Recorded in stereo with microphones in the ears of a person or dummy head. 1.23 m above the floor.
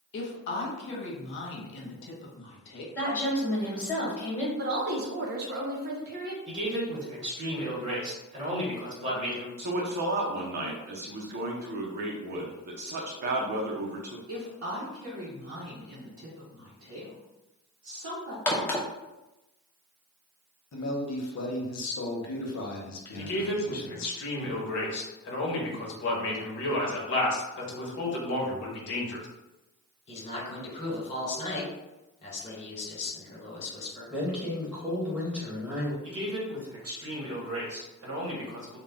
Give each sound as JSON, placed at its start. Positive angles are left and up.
{"t": 0.1, "sound": "a woman speaking", "side_deg": 65, "distance_m": 0.9}
{"t": 3.0, "sound": "a woman speaking", "side_deg": 20, "distance_m": 1.0}
{"t": 4.6, "sound": "a woman speaking", "side_deg": -50, "distance_m": 0.6}
{"t": 6.5, "sound": "a man speaking", "side_deg": -40, "distance_m": 1.0}
{"t": 9.6, "sound": "a man speaking", "side_deg": -45, "distance_m": 0.6}
{"t": 14.3, "sound": "a woman speaking", "side_deg": -60, "distance_m": 0.7}
{"t": 18.5, "sound": "a crack", "side_deg": 10, "distance_m": 0.6}
{"t": 20.7, "sound": "a man speaking", "side_deg": 80, "distance_m": 0.9}
{"t": 23.2, "sound": "a man speaking", "side_deg": 55, "distance_m": 0.9}
{"t": 30.1, "sound": "a man speaking", "side_deg": 35, "distance_m": 1.2}
{"t": 34.1, "sound": "a man speaking", "side_deg": -5, "distance_m": 0.7}
{"t": 36.0, "sound": "a man speaking", "side_deg": -65, "distance_m": 0.9}